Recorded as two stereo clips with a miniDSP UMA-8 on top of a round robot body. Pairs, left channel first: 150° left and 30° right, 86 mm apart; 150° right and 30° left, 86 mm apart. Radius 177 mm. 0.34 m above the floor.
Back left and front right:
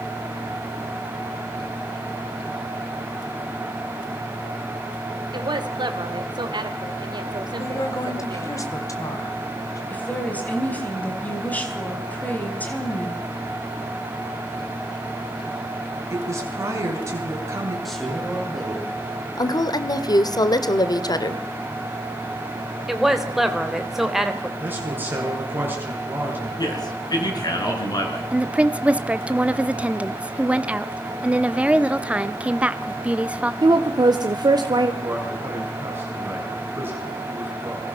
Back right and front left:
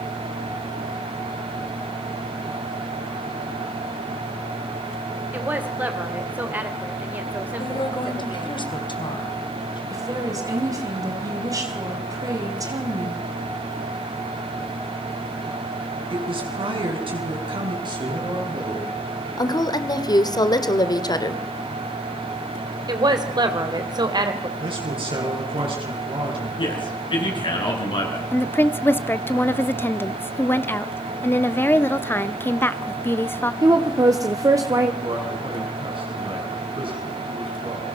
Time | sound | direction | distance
5.3 | a woman speaking | 35° right | 2.5 m
7.6 | a woman speaking | 160° right | 3.5 m
9.9 | a woman speaking | 80° left | 5 m
16.1 | a woman speaking | 25° left | 6 m
17.9 | a man speaking | 60° left | 7 m
19.4 | a woman speaking | straight behind | 1.8 m
22.9 | a woman speaking | 55° left | 2.5 m
24.6 | a man speaking | 35° left | 7.5 m
26.6 | a man speaking | 170° right | 6 m
28.3 | a woman speaking | 100° right | 1.3 m
33.6 | a woman speaking | 10° right | 1.5 m
35.0 | a man speaking | 35° left | 5.5 m